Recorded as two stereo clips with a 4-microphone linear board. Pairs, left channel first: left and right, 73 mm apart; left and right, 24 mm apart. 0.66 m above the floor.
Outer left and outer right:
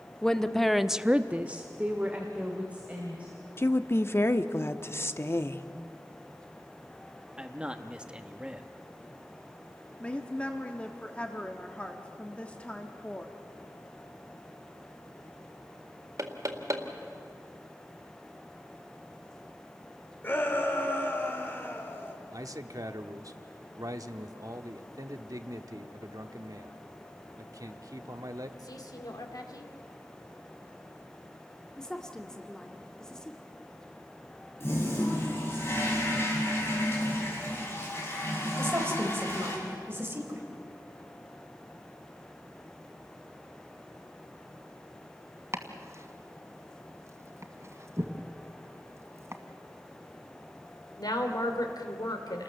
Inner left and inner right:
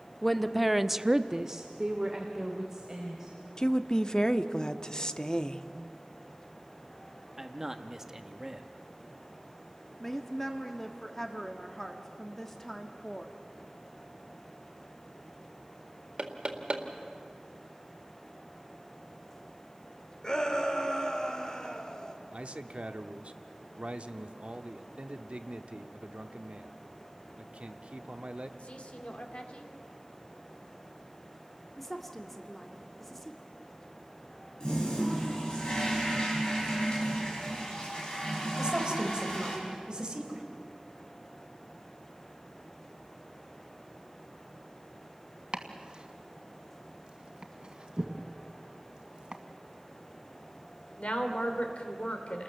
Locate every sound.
0.2 s a woman speaking: 10° left (ahead or behind), 1.4 m; by 3.3 s 15° right (ahead or behind), 3.5 m
3.6 s a woman speaking: 35° left (ahead or behind), 0.9 m
7.4 s a man speaking: 15° right (ahead or behind), 1.1 m
10.0 s a woman speaking: 15° left (ahead or behind), 1.1 m
16.2 s knocking: 50° right (ahead or behind), 2 m
20.2 s a shout: 30° left (ahead or behind), 2 m
22.3 s a man speaking: 55° right (ahead or behind), 1.1 m
28.6 s a man speaking: 60° left (ahead or behind), 2.5 m
31.8 s a woman speaking: 10° left (ahead or behind), 1.7 m
34.6 s a toilet flushing: 35° left (ahead or behind), 5.5 m
38.6 s a woman speaking: 35° right (ahead or behind), 3.5 m
45.5 s chopping: 45° right (ahead or behind), 1.6 m
51.0 s a woman speaking: 70° left (ahead or behind), 2.5 m